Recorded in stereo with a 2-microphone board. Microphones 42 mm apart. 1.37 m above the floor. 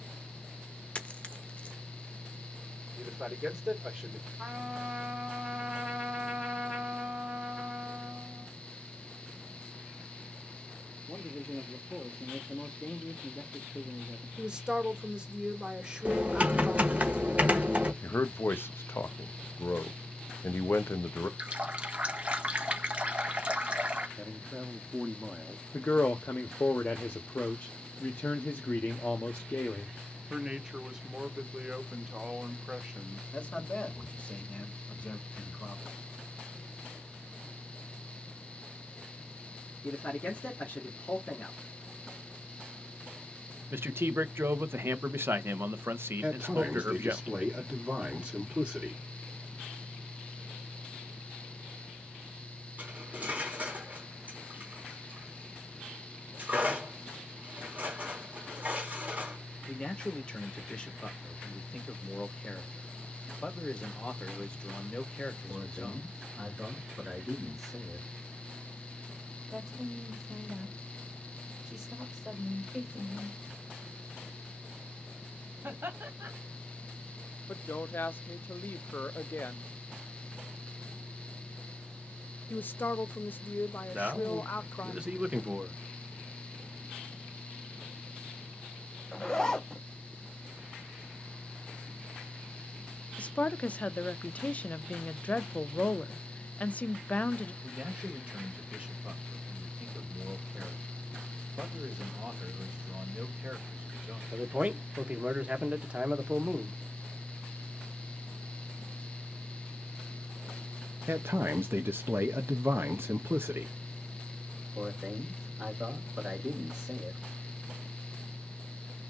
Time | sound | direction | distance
0.9 | a dropped coin | 30° left (ahead or behind) | 0.8 m
3.0 | a man speaking | 20° right (ahead or behind) | 1.9 m
4.4 | a trumpet | 5° right (ahead or behind) | 3 m
11.1 | a man speaking | 30° left (ahead or behind) | 1.1 m
14.4 | a man speaking | 20° right (ahead or behind) | 2.0 m
16.1 | typing on a keyboard | 35° right (ahead or behind) | 1.2 m
18.0 | a man speaking | 65° left (ahead or behind) | 0.7 m
21.4 | a running tap | 25° right (ahead or behind) | 1.1 m
24.2 | a man speaking | 5° right (ahead or behind) | 0.8 m
25.7 | a man speaking | 45° left (ahead or behind) | 0.8 m
30.3 | a man speaking | 15° right (ahead or behind) | 1.1 m
33.3 | a man speaking | 30° left (ahead or behind) | 2 m
39.8 | a man speaking | 45° left (ahead or behind) | 1.5 m
43.7 | a man speaking | 70° right (ahead or behind) | 0.8 m
46.2 | a man speaking | 30° right (ahead or behind) | 2.5 m
52.8 | cutlery clinking | 40° right (ahead or behind) | 2.5 m
59.7 | a man speaking | 25° left (ahead or behind) | 1.7 m
65.5 | a man speaking | 5° right (ahead or behind) | 2.5 m
69.5 | a woman speaking | 15° right (ahead or behind) | 2.5 m
75.6 | laughter | 65° right (ahead or behind) | 1.8 m
77.5 | a woman speaking | 55° left (ahead or behind) | 0.5 m
82.5 | a man speaking | 50° left (ahead or behind) | 0.6 m
83.9 | a man speaking | 25° right (ahead or behind) | 0.8 m
89.1 | a zipper | 15° left (ahead or behind) | 0.8 m
93.2 | a woman speaking | 35° left (ahead or behind) | 0.5 m
97.6 | a man speaking | 25° right (ahead or behind) | 2 m
104.3 | a man speaking | 30° right (ahead or behind) | 1.0 m
111.1 | a man speaking | 65° right (ahead or behind) | 0.5 m
114.7 | a man speaking | 20° right (ahead or behind) | 2.5 m